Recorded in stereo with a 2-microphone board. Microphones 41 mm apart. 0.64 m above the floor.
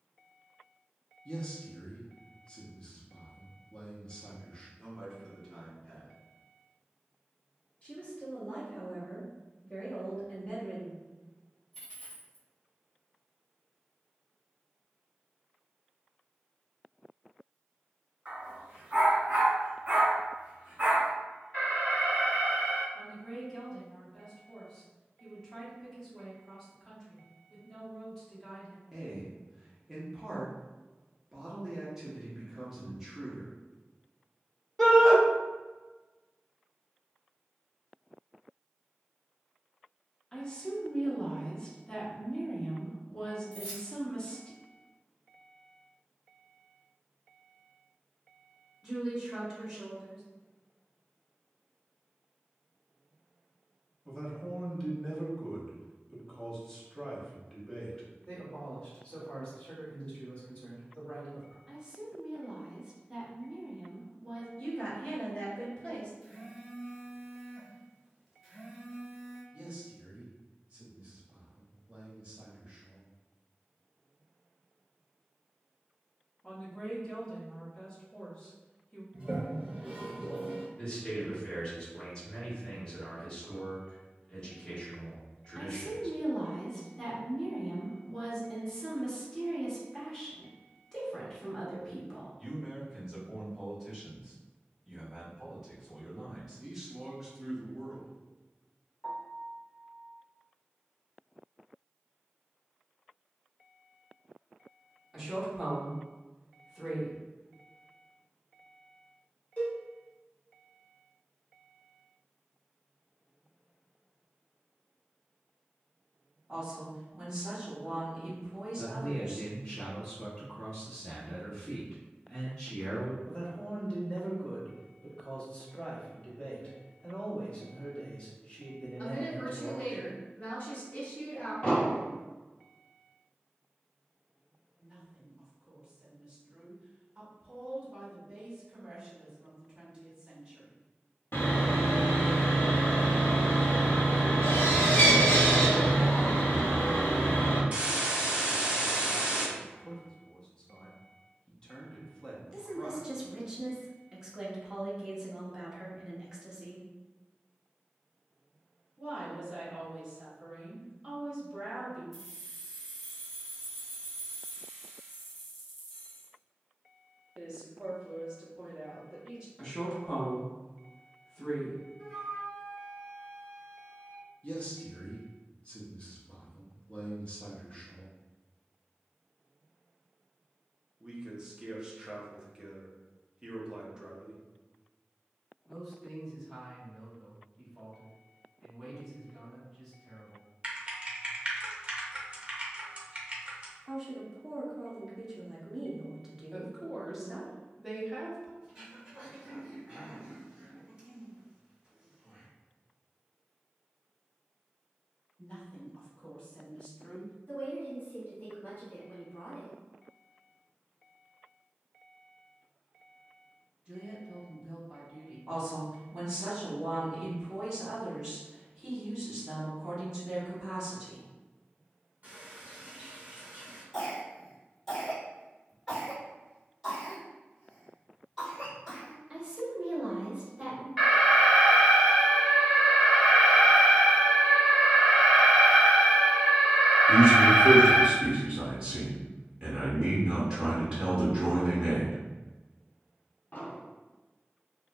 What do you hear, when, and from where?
1.2 s a man speaking: 20° left (ahead or behind), 0.5 m
4.8 s a man speaking: 5° left (ahead or behind), 1.1 m
7.8 s a woman speaking: 30° left (ahead or behind), 1.0 m
11.7 s a dropped coin: 10° left (ahead or behind), 1.4 m
18.2 s a dog barking: 30° right (ahead or behind), 1.4 m
21.5 s an alarm: 20° left (ahead or behind), 1.2 m
22.9 s a woman speaking: 10° left (ahead or behind), 1.2 m
28.9 s a man speaking: 10° right (ahead or behind), 0.6 m
34.8 s a shout: 10° left (ahead or behind), 0.6 m
40.3 s a woman speaking: 20° left (ahead or behind), 0.6 m
43.5 s keys jangling: 20° left (ahead or behind), 1.9 m
48.8 s a woman speaking: 5° right (ahead or behind), 0.7 m
54.0 s a man speaking: 10° left (ahead or behind), 0.8 m
58.2 s a man speaking: 30° left (ahead or behind), 1.4 m
61.7 s a woman speaking: 20° right (ahead or behind), 0.7 m
64.6 s a woman speaking: 30° left (ahead or behind), 1.4 m
66.2 s a phone buzzing: centre (ahead or behind), 0.7 m
69.5 s a man speaking: 25° right (ahead or behind), 0.9 m
76.4 s a woman speaking: 20° left (ahead or behind), 0.9 m
79.1 s a toilet flushing: 25° right (ahead or behind), 1.1 m
80.8 s a man speaking: 20° left (ahead or behind), 1.3 m
85.5 s a woman speaking: 15° left (ahead or behind), 0.8 m
92.4 s a man speaking: 5° right (ahead or behind), 1.6 m
96.6 s a man speaking: 10° right (ahead or behind), 0.6 m
99.0 s a piano: 35° left (ahead or behind), 0.7 m
105.1 s a woman speaking: 5° right (ahead or behind), 1.4 m
109.6 s a cowbell: 35° left (ahead or behind), 1.3 m
116.5 s a woman speaking: 20° right (ahead or behind), 1.4 m
118.8 s a man speaking: 15° left (ahead or behind), 1.2 m
123.2 s a man speaking: 30° left (ahead or behind), 1.1 m
129.0 s a woman speaking: 35° left (ahead or behind), 1.1 m
131.6 s an explosion: 30° left (ahead or behind), 1.5 m
134.8 s a woman speaking: 20° right (ahead or behind), 0.9 m
141.3 s sawing: 75° left (ahead or behind), 0.7 m
147.7 s a hiss: 35° right (ahead or behind), 0.9 m
149.6 s a man speaking: 20° left (ahead or behind), 0.5 m
152.5 s a woman speaking: 15° right (ahead or behind), 0.6 m
159.0 s a woman speaking: 15° right (ahead or behind), 1.6 m
162.1 s keys jangling: centre (ahead or behind), 0.8 m
167.3 s a woman speaking: 20° right (ahead or behind), 1.4 m
169.6 s a woman speaking: 10° left (ahead or behind), 0.9 m
172.0 s a flute: 15° left (ahead or behind), 1.3 m
174.4 s a man speaking: 30° left (ahead or behind), 0.7 m
181.0 s a man speaking: 20° right (ahead or behind), 0.7 m
185.7 s a man speaking: centre (ahead or behind), 1.0 m
190.6 s typing on a keyboard: 30° right (ahead or behind), 0.6 m
193.9 s a woman speaking: 15° right (ahead or behind), 0.6 m
196.5 s a woman speaking: 5° right (ahead or behind), 0.6 m
198.6 s throat clearing: 15° right (ahead or behind), 1.8 m
205.4 s a woman speaking: 20° left (ahead or behind), 1.1 m
207.5 s a woman speaking: 50° left (ahead or behind), 1.4 m
213.8 s a woman speaking: 25° right (ahead or behind), 1.9 m
215.5 s a woman speaking: 20° right (ahead or behind), 1.2 m
222.2 s a running tap: 40° right (ahead or behind), 1.0 m
223.9 s a cough: 5° left (ahead or behind), 1.9 m
229.3 s a woman speaking: 30° right (ahead or behind), 0.8 m
231.0 s an alarm: centre (ahead or behind), 0.8 m
237.1 s a man speaking: 20° right (ahead or behind), 0.7 m
243.5 s an explosion: 65° left (ahead or behind), 1.1 m